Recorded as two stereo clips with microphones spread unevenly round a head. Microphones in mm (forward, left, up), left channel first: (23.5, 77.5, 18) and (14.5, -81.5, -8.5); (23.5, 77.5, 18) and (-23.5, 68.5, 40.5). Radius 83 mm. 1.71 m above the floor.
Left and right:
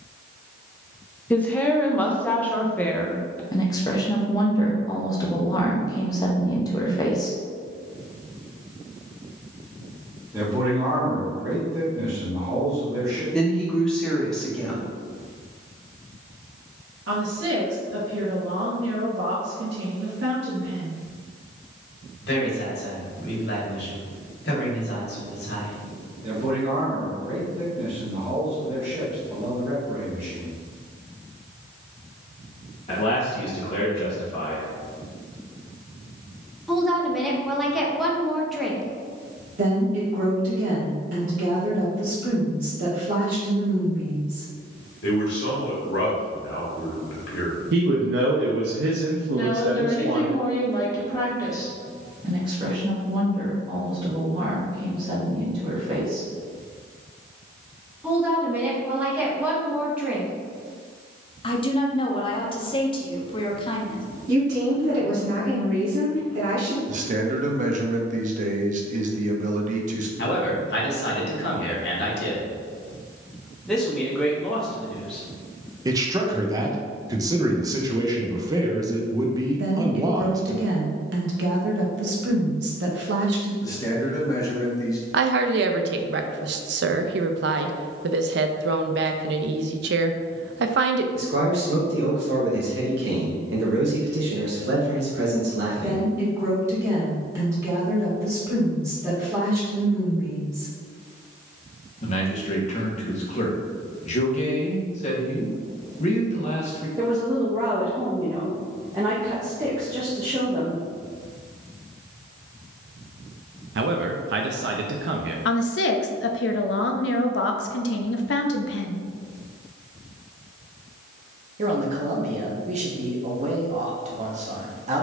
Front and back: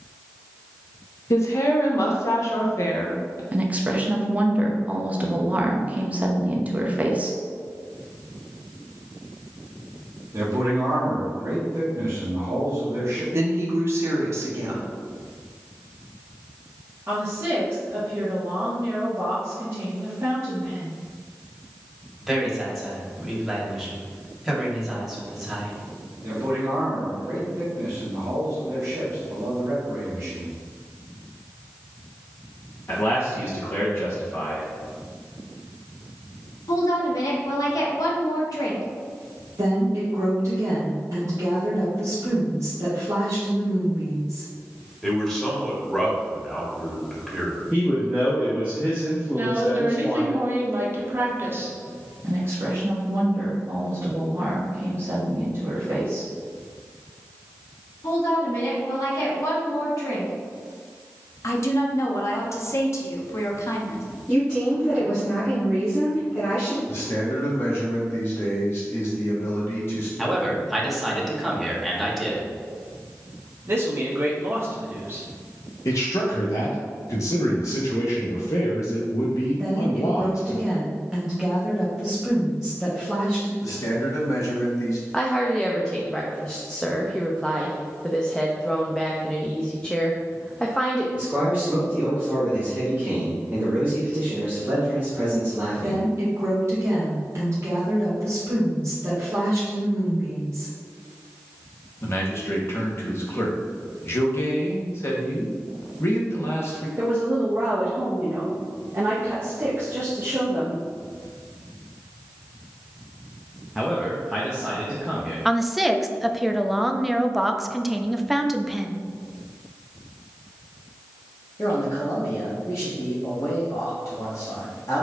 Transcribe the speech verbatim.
His hair and moustache are fair." An expression of wonder, almost of alarm, came suddenly into her face. "They're putting armor of great thickness in the hulls of their ships." Then he grew serious again. On the sixth appeared a long narrow box containing a fountain pen. "Very sad, sir," replied Michaud, covering his eyes with his hand. "They're putting armor of great thickness in the hulls of their ships below the requiem machine." At last he is declared justified. "Hold on a minute while I get one more drink." Then it groped again and gathered up the spoons that flashed in the moonbeams. They were somewhat rough in outward appearance. He would know it was his influence that was wanted. Now, is there anything more you'd like to practice?" An expression of wonder, almost of alarm, came suddenly into her face. "Hold on a minute while I get one more drink. I do not know what I ought to say to you for your kindness." "You deemed that it was not in reason that I should..." "The standard of measurement these days is the ability to..." "However, I decided to come here, and I did. This will mean a great loss to the news." It struck her that, considering the situation of affairs, it would be then unwise. Then it groped again and gathered up the spoons that flashed in... "The standard of measurement these..." "I hardly ever take breakfast, sir," he replied, with his head thrown back in an easy chair. "I find it..." The squire smote the oak floor with his heavy cane, and the rosy petitioners fled from his presence laughing. Then it groped again and gathered up the spoons that flashed in the moonbeams. The magistrate turned to his clerk. "Joguet," said he, "read the last three..." "There was a little row at home, you know, and I cut sticks just to show them." However, I decided to come here. On the sixth appeared a long, narrow box containing a fountain pen. "Here on the Columbia, we should be away off to one side. Out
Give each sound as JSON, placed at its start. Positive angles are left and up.
{"t": 1.3, "sound": "a woman speaking", "azimuth_deg": 25, "distance_m": 0.7}
{"t": 3.5, "sound": "a woman speaking", "azimuth_deg": 150, "distance_m": 0.8}
{"t": 10.3, "sound": "a man speaking", "azimuth_deg": -170, "distance_m": 1.4}
{"t": 13.3, "sound": "a woman speaking", "azimuth_deg": 170, "distance_m": 1.1}
{"t": 17.1, "sound": "a woman speaking", "azimuth_deg": -110, "distance_m": 1.4}
{"t": 22.2, "sound": "a man speaking", "azimuth_deg": 105, "distance_m": 1.9}
{"t": 26.2, "sound": "a man speaking", "azimuth_deg": -155, "distance_m": 1.6}
{"t": 32.9, "sound": "a man speaking", "azimuth_deg": 45, "distance_m": 1.3}
{"t": 36.7, "sound": "a woman speaking", "azimuth_deg": 0, "distance_m": 0.8}
{"t": 39.6, "sound": "a woman speaking", "azimuth_deg": -135, "distance_m": 1.4}
{"t": 45.0, "sound": "a man speaking", "azimuth_deg": 95, "distance_m": 1.8}
{"t": 47.7, "sound": "a man speaking", "azimuth_deg": -75, "distance_m": 0.7}
{"t": 49.4, "sound": "a woman speaking", "azimuth_deg": 155, "distance_m": 1.3}
{"t": 52.2, "sound": "a woman speaking", "azimuth_deg": -160, "distance_m": 1.3}
{"t": 58.0, "sound": "a woman speaking", "azimuth_deg": -10, "distance_m": 1.7}
{"t": 61.4, "sound": "a woman speaking", "azimuth_deg": 30, "distance_m": 1.0}
{"t": 64.3, "sound": "a woman speaking", "azimuth_deg": -60, "distance_m": 1.5}
{"t": 66.9, "sound": "a man speaking", "azimuth_deg": -50, "distance_m": 0.8}
{"t": 70.2, "sound": "a man speaking", "azimuth_deg": 105, "distance_m": 1.3}
{"t": 73.7, "sound": "a man speaking", "azimuth_deg": 170, "distance_m": 0.9}
{"t": 75.8, "sound": "a man speaking", "azimuth_deg": -30, "distance_m": 0.7}
{"t": 79.6, "sound": "a woman speaking", "azimuth_deg": -95, "distance_m": 1.1}
{"t": 83.6, "sound": "a man speaking", "azimuth_deg": 20, "distance_m": 1.7}
{"t": 85.1, "sound": "a woman speaking", "azimuth_deg": -90, "distance_m": 0.5}
{"t": 91.2, "sound": "a man speaking", "azimuth_deg": -110, "distance_m": 1.2}
{"t": 95.8, "sound": "a woman speaking", "azimuth_deg": -170, "distance_m": 1.9}
{"t": 102.0, "sound": "a man speaking", "azimuth_deg": 50, "distance_m": 1.3}
{"t": 107.0, "sound": "a woman speaking", "azimuth_deg": -165, "distance_m": 0.8}
{"t": 113.8, "sound": "a man speaking", "azimuth_deg": -95, "distance_m": 0.5}
{"t": 115.5, "sound": "a woman speaking", "azimuth_deg": 105, "distance_m": 0.6}
{"t": 121.6, "sound": "a man speaking", "azimuth_deg": -45, "distance_m": 1.3}